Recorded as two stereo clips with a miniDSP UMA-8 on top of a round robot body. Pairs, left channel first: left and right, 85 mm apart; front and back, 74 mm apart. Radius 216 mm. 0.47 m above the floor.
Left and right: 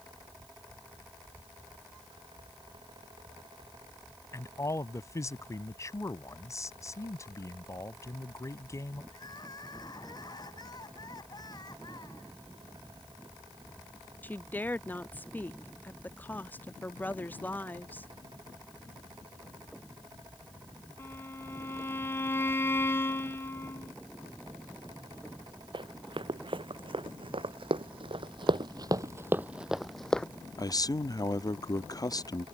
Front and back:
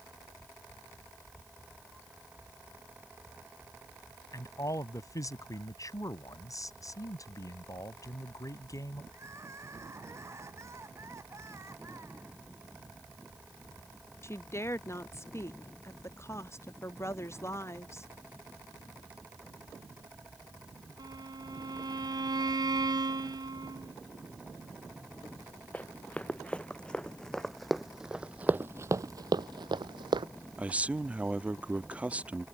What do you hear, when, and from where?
4.3 s a man speaking: 40° left
9.1 s crying: 130° left
14.2 s a woman speaking: 30° left
21.0 s a violin: 155° left
25.7 s running footsteps: 70° right; by 30.3 s 170° left
30.6 s a man speaking: 110° left